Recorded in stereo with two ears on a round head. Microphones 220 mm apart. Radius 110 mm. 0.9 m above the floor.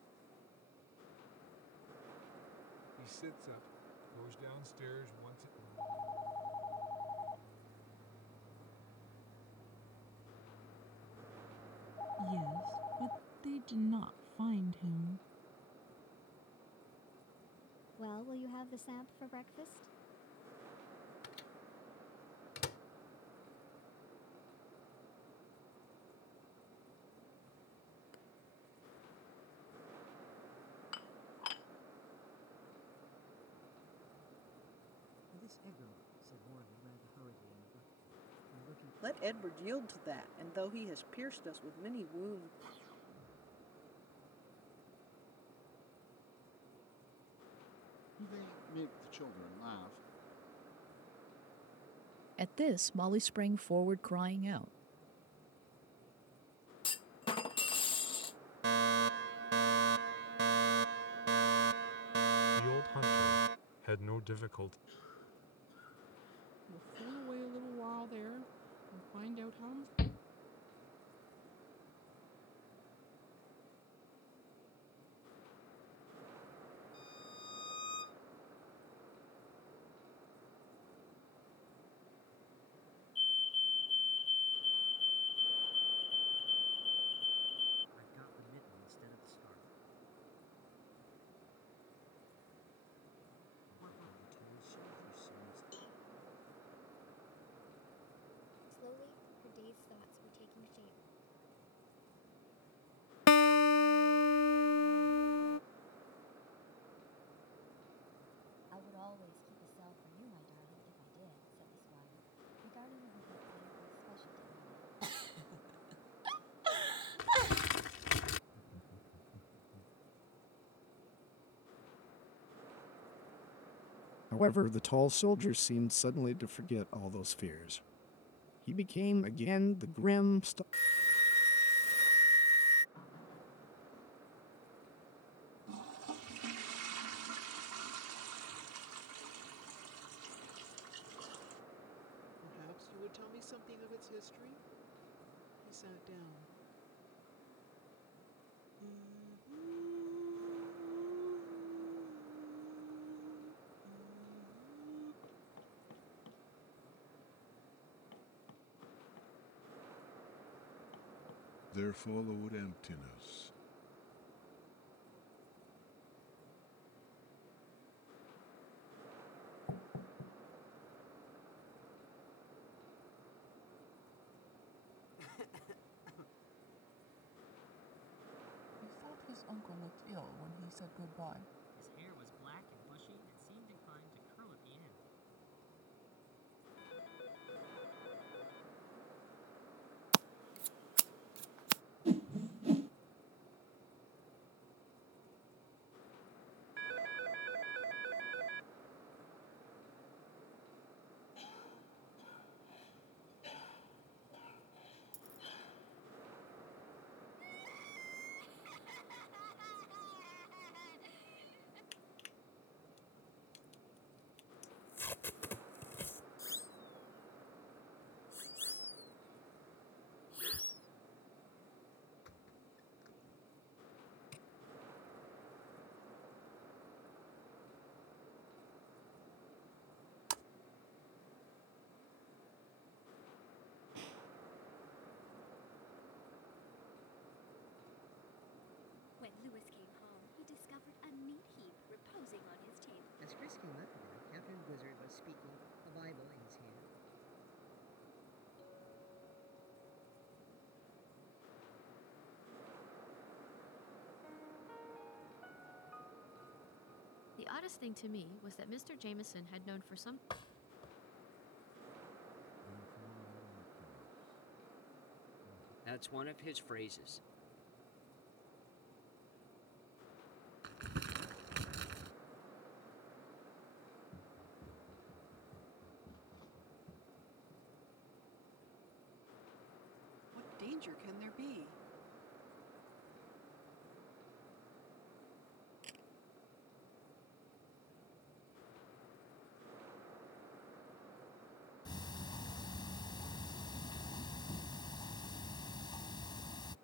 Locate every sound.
3.0 s a man speaking: 70° right (ahead or behind); by 5.5 s 75° right (ahead or behind)
5.6 s a phone ringing: 15° left (ahead or behind)
12.2 s a woman speaking: 25° right (ahead or behind)
18.0 s a woman speaking: 20° left (ahead or behind)
21.2 s a microwave: 40° left (ahead or behind)
28.1 s a clap: 55° left (ahead or behind)
30.9 s dishes clattering: 70° left (ahead or behind)
35.3 s a man speaking: 15° right (ahead or behind)
39.0 s a woman speaking: 10° right (ahead or behind)
42.6 s a whoosh: 60° right (ahead or behind)
48.2 s a man speaking: 60° left (ahead or behind)
52.4 s a woman speaking: 35° right (ahead or behind)
56.8 s a clunk: 20° left (ahead or behind)
58.6 s a fire alarm: 50° right (ahead or behind)
62.6 s a man speaking: 70° left (ahead or behind)
64.9 s a cough: 75° left (ahead or behind)
66.7 s a woman speaking: 25° right (ahead or behind)
70.0 s a shout: 35° left (ahead or behind)
76.9 s a violin: 20° left (ahead or behind)
83.2 s a fire alarm: 30° left (ahead or behind)
88.0 s a man speaking: 70° right (ahead or behind)
93.7 s a man speaking: 85° left
95.7 s a cowbell: 35° left (ahead or behind)
98.7 s a woman speaking: 35° left (ahead or behind)
103.3 s a guitar: 75° left (ahead or behind)
108.7 s a woman speaking: 20° right (ahead or behind)
115.0 s a giggle: 20° right (ahead or behind)
117.2 s crumpling: 55° left (ahead or behind)
118.5 s laughter: 60° left (ahead or behind)
124.3 s a man speaking: 30° left (ahead or behind)
130.7 s a flute: 25° left (ahead or behind)
132.9 s a running tap: 15° left (ahead or behind)
135.7 s a toilet flushing: 65° right (ahead or behind)
142.4 s a woman speaking: 40° right (ahead or behind)
148.8 s singing: 70° right (ahead or behind)
155.2 s knocking: 50° left (ahead or behind)
161.7 s a man speaking: 45° left (ahead or behind)
169.7 s knocking: 90° left
175.2 s laughter: 75° left (ahead or behind)
178.8 s a woman speaking: 15° right (ahead or behind)
181.8 s a man speaking: 50° right (ahead or behind)
186.8 s a phone ringing: 50° left (ahead or behind)
190.1 s scissors: 70° right (ahead or behind)
192.1 s a whoosh: 25° right (ahead or behind)
196.8 s a phone ringing: 55° right (ahead or behind)
201.3 s a cough: 25° left (ahead or behind)
205.1 s a dropped coin: 15° right (ahead or behind)
207.4 s crying: 80° right
211.9 s crushing: 30° left (ahead or behind)
214.7 s tape being pulled: 10° left (ahead or behind)
216.4 s a siren: 15° left (ahead or behind); by 220.9 s 5° left (ahead or behind)
222.2 s a squeak: 50° left (ahead or behind)
224.3 s tapping: 35° left (ahead or behind)
230.3 s a splash: 55° right (ahead or behind)
233.9 s a snare drum: 90° right
239.2 s a woman speaking: 45° left (ahead or behind)
243.2 s a man speaking: 40° right (ahead or behind)
248.6 s a clink: 20° left (ahead or behind)
254.2 s a piano: 5° right (ahead or behind)
257.4 s a woman speaking: 55° left (ahead or behind)
260.3 s a door slam: 20° left (ahead or behind)
262.6 s a man speaking: 20° right (ahead or behind)
265.9 s a man speaking: 45° left (ahead or behind)
270.6 s crumpling: 45° right (ahead or behind)
274.1 s running footsteps: 25° left (ahead or behind); by 277.7 s 15° left (ahead or behind)
280.4 s a woman speaking: 70° right (ahead or behind)
285.8 s a camera shutter: 30° right (ahead or behind)
291.9 s ticking: 20° left (ahead or behind)